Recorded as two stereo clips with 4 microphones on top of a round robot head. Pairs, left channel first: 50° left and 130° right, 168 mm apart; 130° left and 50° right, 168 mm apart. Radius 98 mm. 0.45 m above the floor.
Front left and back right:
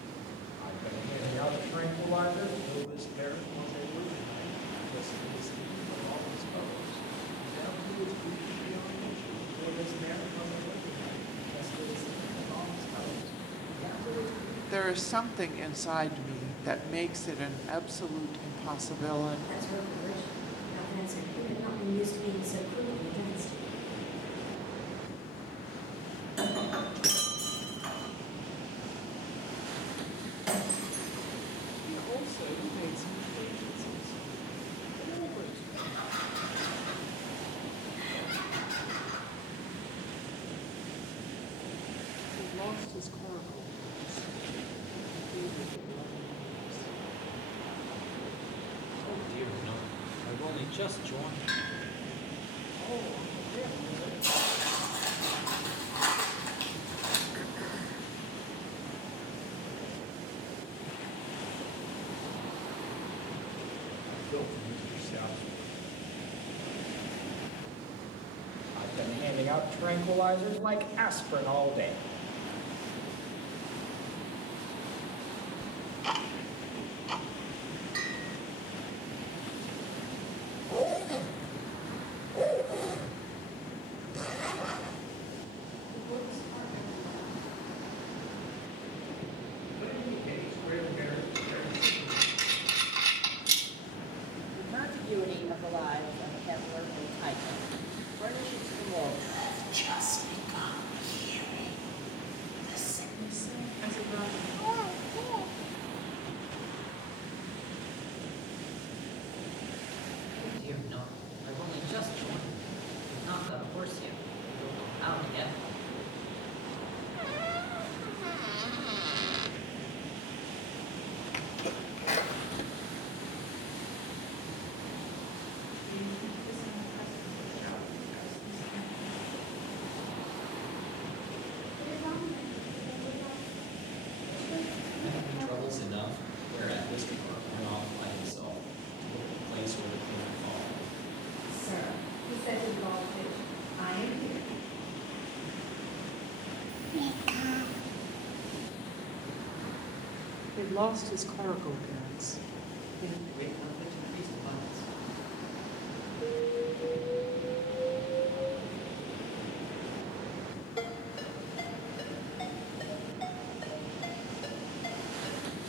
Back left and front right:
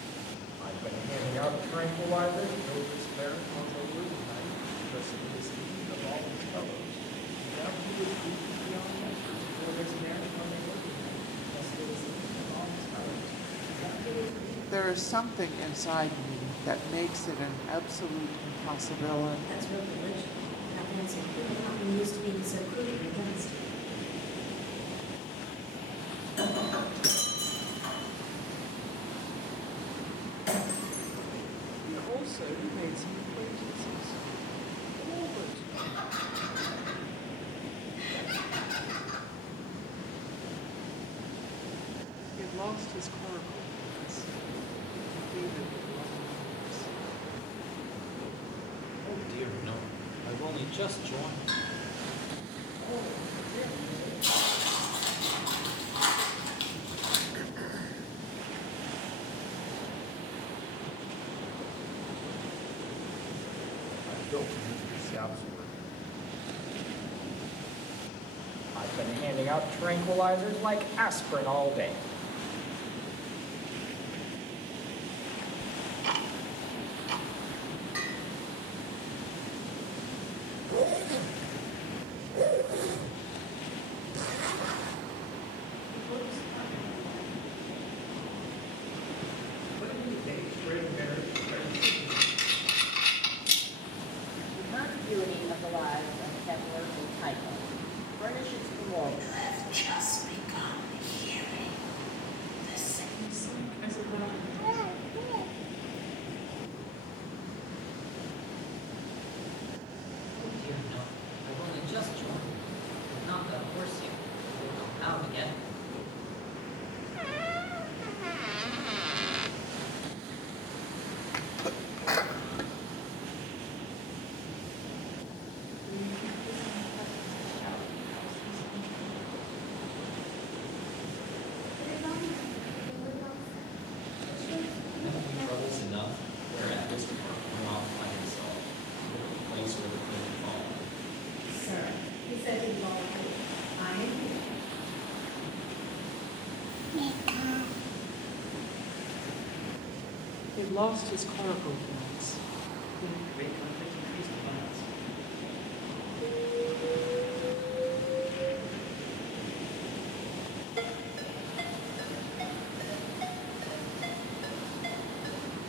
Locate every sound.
0.6 s a man speaking: 50° left, 5 m
2.6 s a man speaking: 55° left, 2.5 m
9.6 s a man speaking: 165° left, 4.5 m
14.7 s a woman speaking: 135° left, 0.7 m
19.5 s a woman speaking: 90° left, 5 m
26.4 s breaking glass: 145° left, 3.5 m
31.9 s a woman speaking: 5° left, 1.4 m
35.7 s laughter: 95° left, 7.5 m
42.4 s a woman speaking: 30° left, 1.2 m
49.0 s a man speaking: 85° left, 1.5 m
51.5 s a bell: 65° left, 1.6 m
52.8 s a woman speaking: 125° left, 3.5 m
54.2 s tearing paper: 125° left, 2.5 m
57.3 s throat clearing: 40° right, 2.0 m
64.1 s a man speaking: 60° left, 2 m
68.8 s a man speaking: 140° right, 2 m
75.6 s ticking: 40° right, 0.8 m
78.0 s a bell: 130° right, 1.7 m
80.7 s a zipper: 35° right, 0.5 m
85.9 s a woman speaking: 100° left, 7 m
89.8 s a man speaking: 75° left, 6.5 m
91.3 s breathing: 165° left, 3 m
94.6 s a man speaking: 165° right, 1.5 m
99.2 s whispering: 165° left, 5.5 m
103.2 s a woman speaking: 155° left, 6.5 m
104.5 s a child speaking: 20° right, 0.8 m
110.3 s a man speaking: 170° left, 5.5 m
117.2 s a squeak: 125° right, 0.8 m
121.3 s a sneeze: 65° left, 1.2 m
125.9 s a woman speaking: 70° left, 7.5 m
131.8 s a woman speaking: 105° left, 7.5 m
135.0 s a man speaking: 175° right, 7.5 m
141.5 s a woman speaking: 105° left, 4 m
146.7 s a child speaking: 95° right, 0.6 m
150.6 s a woman speaking: 175° left, 1.4 m
153.3 s a man speaking: 100° left, 4 m
156.2 s an alarm: 125° left, 5 m
160.8 s a ringtone: 10° right, 3.5 m